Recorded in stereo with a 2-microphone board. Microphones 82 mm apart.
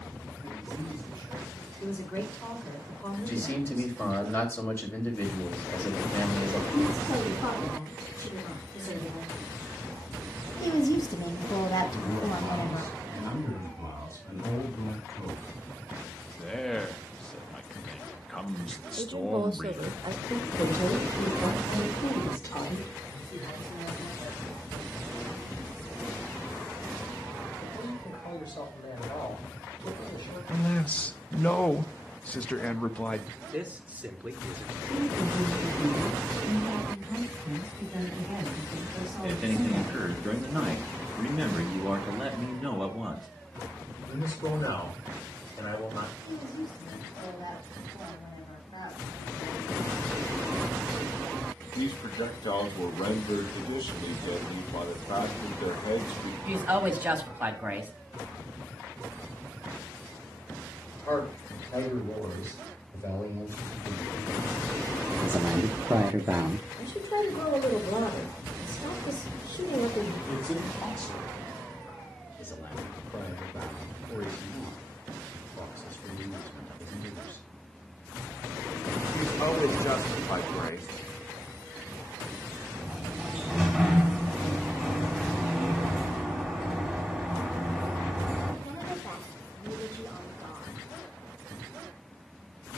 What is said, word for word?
He was a great talker. She seemed to be fond not so much of individuals as of the family as a whole. He was used to being pulled out to perform whatever. Under the blouse, an old black coat. There, said my companion, comes the storm breather. I think the joke you got from this time. You can call yourself a man at all. Alas, no, Sister Anne replied. This simply isn't. If anything occurs during the night, remember you are to let me know at once. You must go now, and I will not. These projectiles were rendered additionally deadly by the fact that their heads would... He's always justified, Grace. Hark, tiger roars, the valiant. As a man quiet or bound. I should try to grow a little broader. Stop this shooting up in... It's impossible. As a man quiet or bound, or is he not? Foxes for you, as leaders. He's always justified, Grace.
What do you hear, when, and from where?
0.4 s a man speaking: 55° left (ahead or behind), 4 m; by 1.7 s 65° left (ahead or behind), 4 m
1.8 s a woman speaking: 25° left (ahead or behind), 3 m
3.3 s a man speaking: 25° left (ahead or behind), 2.0 m
6.7 s a woman speaking: 40° left (ahead or behind), 6.5 m
10.6 s a woman speaking: 50° left (ahead or behind), 1.0 m
11.9 s a man speaking: 35° left (ahead or behind), 6.5 m
16.4 s a man speaking: 10° left (ahead or behind), 0.7 m
19.0 s a woman speaking: 70° right (ahead or behind), 0.5 m
20.3 s a woman speaking: 45° left (ahead or behind), 2 m
23.1 s a man speaking: 70° left (ahead or behind), 7 m
27.6 s a man speaking: 70° left (ahead or behind), 2 m
30.5 s a man speaking: 15° left (ahead or behind), 0.5 m
33.5 s a man speaking: 15° right (ahead or behind), 0.9 m
34.9 s a woman speaking: centre (ahead or behind), 2.5 m
39.2 s a man speaking: centre (ahead or behind), 0.8 m
44.1 s a man speaking: 45° left (ahead or behind), 3 m
46.2 s a woman speaking: 60° left (ahead or behind), 6 m
51.8 s a man speaking: 65° left (ahead or behind), 1.1 m
56.5 s a woman speaking: 20° right (ahead or behind), 1.3 m
61.0 s a man speaking: 35° left (ahead or behind), 3.5 m
65.2 s a man speaking: 25° right (ahead or behind), 0.5 m
66.8 s a woman speaking: 60° left (ahead or behind), 1.6 m
70.3 s a man speaking: 20° left (ahead or behind), 1.5 m
72.4 s a man speaking: 25° left (ahead or behind), 1.5 m
79.1 s a woman speaking: 35° left (ahead or behind), 0.7 m
82.8 s a sliding door: 5° right (ahead or behind), 3 m
88.6 s a woman speaking: 35° left (ahead or behind), 1.6 m